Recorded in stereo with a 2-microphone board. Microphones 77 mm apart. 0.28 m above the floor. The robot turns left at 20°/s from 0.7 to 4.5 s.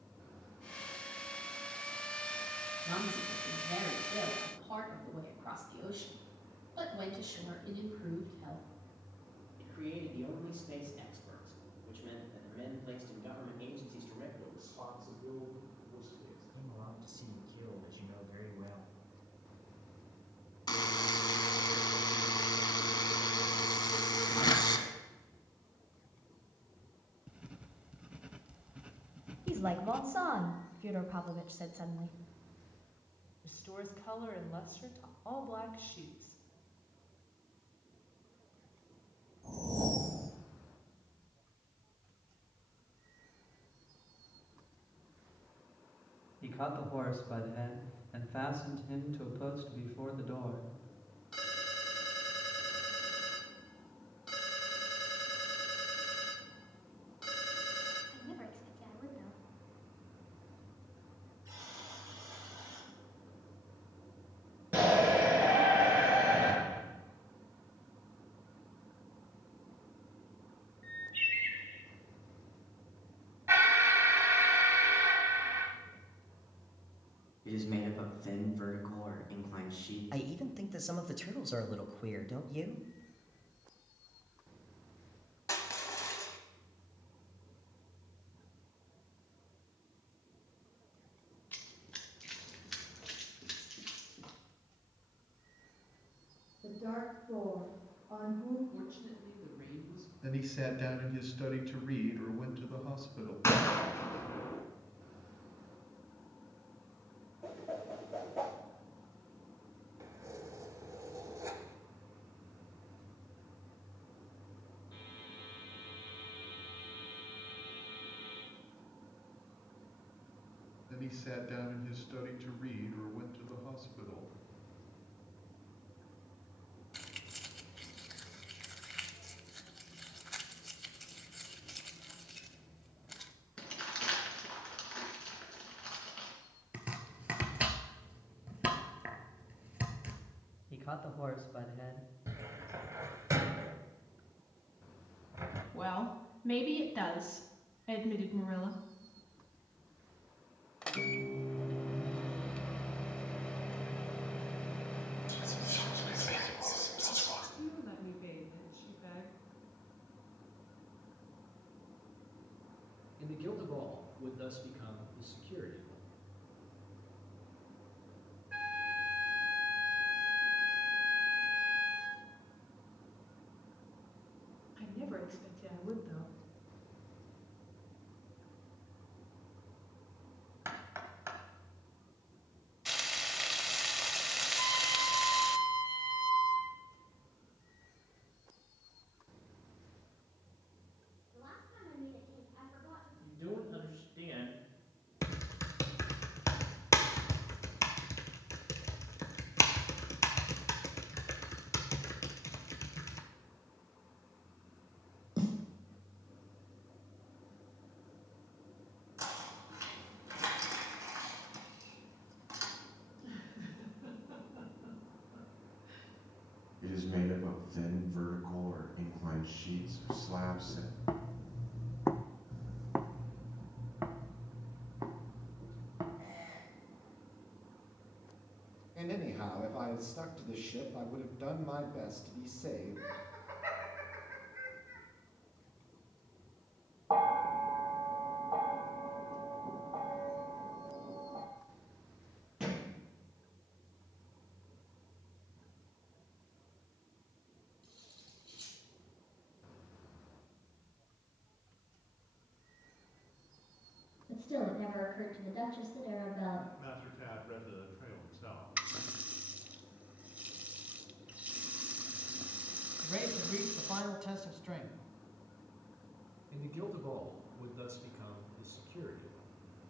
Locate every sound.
2.9 s a woman speaking: 35° right, 6.5 m; by 8.6 s 65° right, 6.5 m
9.6 s a man speaking: 30° right (ahead or behind), 6.5 m
14.4 s a man speaking: 55° right (ahead or behind), 5 m
16.5 s a man speaking: 65° right (ahead or behind), 2 m
20.7 s a buzzer: 70° left (ahead or behind), 0.8 m
27.3 s writing: 15° right (ahead or behind), 0.6 m
29.5 s a woman speaking: 30° right (ahead or behind), 1.0 m
33.4 s a woman speaking: 25° left (ahead or behind), 1.2 m
39.4 s a whoosh: 45° right (ahead or behind), 6.5 m
46.4 s a man speaking: 25° left (ahead or behind), 2.0 m
51.3 s a ringtone: 5° left (ahead or behind), 4 m
58.1 s a woman speaking: 10° left (ahead or behind), 1.8 m
61.5 s a buzzer: 40° right (ahead or behind), 5 m
64.7 s a shout: 25° right (ahead or behind), 5.5 m
70.8 s a bird: 25° left (ahead or behind), 1.7 m
73.5 s an alarm: 35° right (ahead or behind), 1.5 m
77.5 s a man speaking: 60° left (ahead or behind), 3 m
80.1 s a man speaking: centre (ahead or behind), 1.0 m
85.5 s crushing: 45° left (ahead or behind), 1.1 m
91.5 s running footsteps: 25° left (ahead or behind), 1.6 m; by 94.4 s 10° right (ahead or behind), 4.5 m
96.6 s a woman speaking: 30° right (ahead or behind), 5.5 m
98.7 s a woman speaking: 30° right (ahead or behind), 5 m
100.2 s a man speaking: centre (ahead or behind), 2 m
103.4 s a gunshot: 35° left (ahead or behind), 1.4 m
107.4 s a whoosh: 5° right (ahead or behind), 4 m
110.0 s keys jangling: 45° right (ahead or behind), 1.0 m
114.9 s a buzzer: 65° left (ahead or behind), 4.5 m
120.9 s a man speaking: 5° left (ahead or behind), 1.8 m
126.9 s keys jangling: centre (ahead or behind), 0.8 m
133.6 s crumpling: 10° left (ahead or behind), 3.5 m
136.7 s chopping: 20° right (ahead or behind), 1.3 m
140.7 s a man speaking: 20° left (ahead or behind), 1.3 m
142.3 s a cupboard door: 45° right (ahead or behind), 0.8 m
145.7 s a woman speaking: 20° left (ahead or behind), 1.6 m
150.8 s a microwave: 15° left (ahead or behind), 0.7 m
155.3 s whispering: 35° left (ahead or behind), 1.3 m
157.6 s a woman speaking: 35° left (ahead or behind), 2.5 m
163.2 s a man speaking: 20° right (ahead or behind), 3.5 m
168.5 s a flute: 10° right (ahead or behind), 1.2 m
174.8 s a woman speaking: centre (ahead or behind), 3.5 m
180.7 s knocking: 35° right (ahead or behind), 1.5 m
182.8 s frying: centre (ahead or behind), 0.6 m
184.6 s a trumpet: 55° left (ahead or behind), 3.5 m
191.3 s a woman speaking: 60° right (ahead or behind), 5.5 m
193.2 s a man speaking: 45° right (ahead or behind), 4 m
195.2 s typing on a keyboard: 45° left (ahead or behind), 1.0 m
205.4 s a snare drum: 75° right (ahead or behind), 4.5 m
209.2 s knocking: 40° right (ahead or behind), 2.5 m
213.0 s a giggle: 55° right (ahead or behind), 6.5 m
216.8 s a man speaking: 65° right (ahead or behind), 6 m
219.8 s footsteps: 80° left, 1.4 m; by 226.1 s 45° right (ahead or behind), 2 m
226.2 s a squeak: 30° right (ahead or behind), 6.5 m
228.9 s a man speaking: centre (ahead or behind), 1.6 m
233.0 s laughter: 35° right (ahead or behind), 2 m
237.1 s a bell: 70° right (ahead or behind), 2 m
242.6 s a thud: 10° right (ahead or behind), 4 m
247.8 s cutlery clinking: 75° right (ahead or behind), 5 m
254.3 s a woman speaking: 70° left (ahead or behind), 3 m
256.8 s a man speaking: 50° left (ahead or behind), 3.5 m
258.8 s a running tap: 20° right (ahead or behind), 0.6 m
263.0 s a man speaking: 10° right (ahead or behind), 1.7 m
266.5 s a man speaking: 35° right (ahead or behind), 1.6 m